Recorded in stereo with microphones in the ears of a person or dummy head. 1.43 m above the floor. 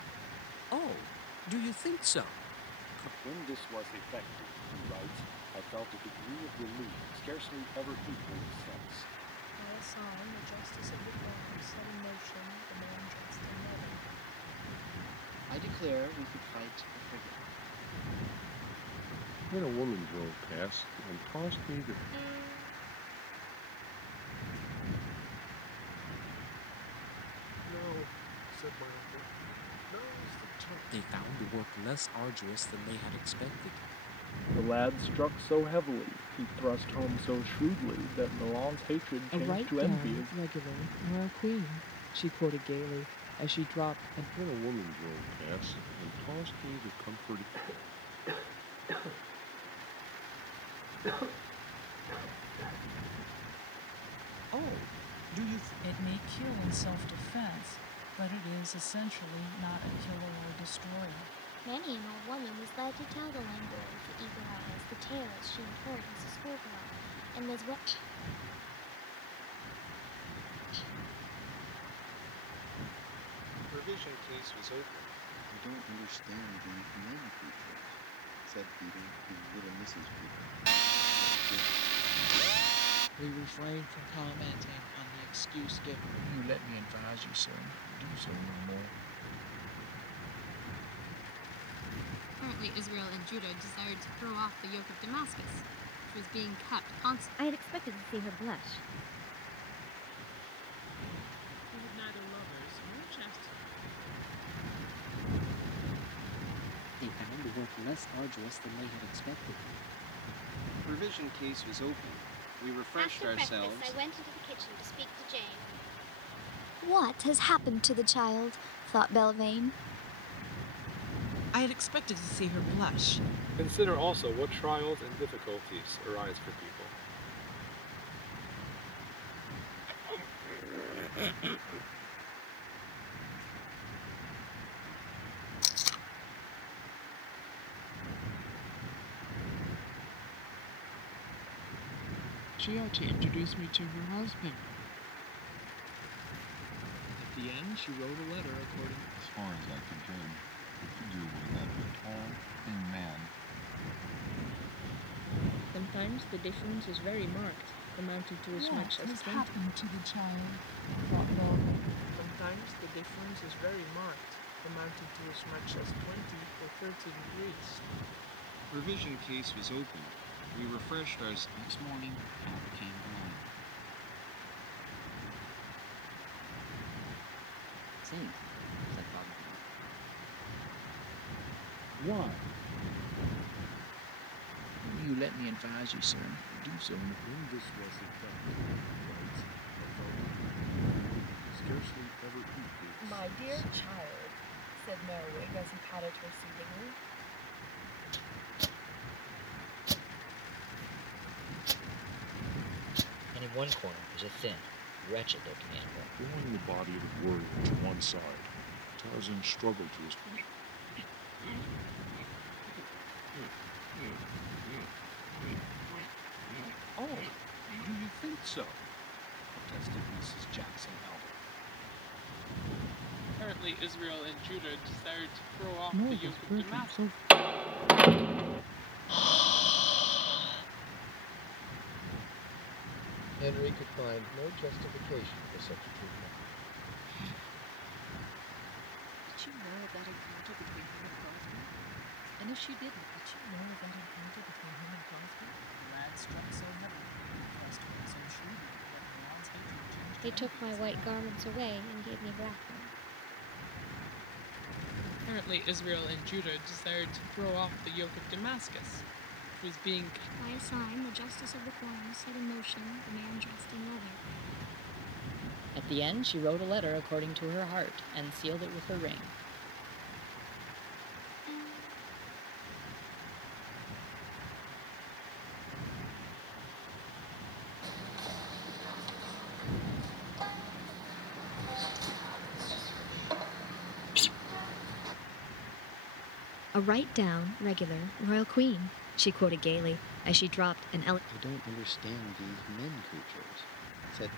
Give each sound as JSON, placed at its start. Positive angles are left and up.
{"t": 0.7, "sound": "a man speaking", "side_deg": 70}
{"t": 3.2, "sound": "a man speaking", "side_deg": 5}
{"t": 9.6, "sound": "a woman speaking", "side_deg": 60}
{"t": 15.5, "sound": "a man speaking", "side_deg": -55}
{"t": 19.5, "sound": "a man speaking", "side_deg": 10}
{"t": 22.1, "sound": "a piano", "side_deg": -65}
{"t": 27.7, "sound": "a man speaking", "side_deg": 90}
{"t": 30.9, "sound": "a man speaking", "side_deg": 65}
{"t": 34.6, "sound": "a man speaking", "side_deg": 10}
{"t": 39.3, "sound": "a woman speaking", "side_deg": 25}
{"t": 44.4, "sound": "a man speaking", "side_deg": -35}
{"t": 47.5, "sound": "a cough", "side_deg": -15}
{"t": 54.5, "sound": "a man speaking", "side_deg": -75}
{"t": 55.8, "sound": "a woman speaking", "side_deg": 70}
{"t": 61.6, "sound": "a woman speaking", "side_deg": 20}
{"t": 67.9, "sound": "dishes clattering", "side_deg": 75}
{"t": 73.6, "sound": "a man speaking", "side_deg": -70}
{"t": 75.5, "sound": "a man speaking", "side_deg": -65}
{"t": 80.7, "sound": "a phone buzzing", "side_deg": -70}
{"t": 83.2, "sound": "a woman speaking", "side_deg": 35}
{"t": 86.1, "sound": "a man speaking", "side_deg": -80}
{"t": 92.4, "sound": "a woman speaking", "side_deg": 80}
{"t": 97.4, "sound": "a woman speaking", "side_deg": 5}
{"t": 101.7, "sound": "a woman speaking", "side_deg": 75}
{"t": 107.0, "sound": "a man speaking", "side_deg": 60}
{"t": 110.8, "sound": "a man speaking", "side_deg": -80}
{"t": 113.0, "sound": "a woman speaking", "side_deg": -40}
{"t": 116.8, "sound": "a woman speaking", "side_deg": 70}
{"t": 121.5, "sound": "a woman speaking", "side_deg": 85}
{"t": 123.6, "sound": "a man speaking", "side_deg": -5}
{"t": 129.9, "sound": "a zipper", "side_deg": -10}
{"t": 135.6, "sound": "tape being pulled", "side_deg": 65}
{"t": 142.6, "sound": "a woman speaking", "side_deg": 35}
{"t": 147.2, "sound": "a man speaking", "side_deg": 35}
{"t": 149.2, "sound": "a man speaking", "side_deg": -5}
{"t": 155.7, "sound": "a woman speaking", "side_deg": 35}
{"t": 158.5, "sound": "a woman speaking", "side_deg": 75}
{"t": 162.2, "sound": "a woman speaking", "side_deg": 85}
{"t": 168.6, "sound": "a man speaking", "side_deg": -55}
{"t": 171.6, "sound": "a man speaking", "side_deg": 35}
{"t": 178.0, "sound": "a man speaking", "side_deg": -60}
{"t": 182.0, "sound": "a man speaking", "side_deg": -35}
{"t": 184.8, "sound": "a man speaking", "side_deg": -65}
{"t": 187.2, "sound": "a man speaking", "side_deg": 55}
{"t": 193.0, "sound": "a woman speaking", "side_deg": -10}
{"t": 198.1, "sound": "a whoosh", "side_deg": -20}
{"t": 203.3, "sound": "a man speaking", "side_deg": -35}
{"t": 206.2, "sound": "a man speaking", "side_deg": -70}
{"t": 210.2, "sound": "a squeak", "side_deg": -35}
{"t": 217.0, "sound": "a man speaking", "side_deg": 5}
{"t": 223.4, "sound": "a woman speaking", "side_deg": 5}
{"t": 225.9, "sound": "a woman speaking", "side_deg": -60}
{"t": 227.3, "sound": "a door slam", "side_deg": -5}
{"t": 229.1, "sound": "breathing", "side_deg": 40}
{"t": 233.4, "sound": "a man speaking", "side_deg": 55}
{"t": 237.1, "sound": "a thud", "side_deg": -40}
{"t": 239.3, "sound": "a woman speaking", "side_deg": -70}
{"t": 243.2, "sound": "a woman speaking", "side_deg": 80}
{"t": 245.8, "sound": "a man speaking", "side_deg": 65}
{"t": 250.2, "sound": "a woman speaking", "side_deg": -35}
{"t": 255.3, "sound": "a woman speaking", "side_deg": 55}
{"t": 260.4, "sound": "a woman speaking", "side_deg": 50}
{"t": 265.8, "sound": "a man speaking", "side_deg": -30}
{"t": 271.4, "sound": "a violin", "side_deg": 60}
{"t": 277.8, "sound": "whispering", "side_deg": -25}
{"t": 284.1, "sound": "a guitar", "side_deg": 35}
{"t": 286.7, "sound": "a woman speaking", "side_deg": 50}
{"t": 291.3, "sound": "a man speaking", "side_deg": 25}